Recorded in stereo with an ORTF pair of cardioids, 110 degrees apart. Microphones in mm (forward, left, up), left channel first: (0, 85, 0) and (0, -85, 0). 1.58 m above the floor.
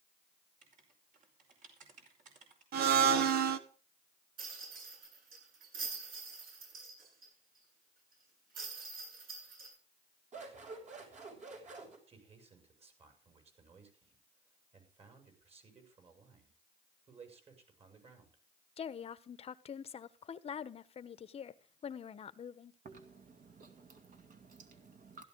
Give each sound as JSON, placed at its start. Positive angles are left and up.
{"t": 0.6, "sound": "writing", "azimuth_deg": -50, "distance_m": 5.0}
{"t": 2.7, "sound": "a blender", "azimuth_deg": -65, "distance_m": 1.2}
{"t": 4.4, "sound": "a rattle", "azimuth_deg": -60, "distance_m": 9.5}
{"t": 10.3, "sound": "scissors", "azimuth_deg": -45, "distance_m": 6.5}
{"t": 12.1, "sound": "a man speaking", "azimuth_deg": -40, "distance_m": 6.5}
{"t": 18.8, "sound": "a woman speaking", "azimuth_deg": 35, "distance_m": 1.0}
{"t": 22.9, "sound": "chewing", "azimuth_deg": -50, "distance_m": 2.0}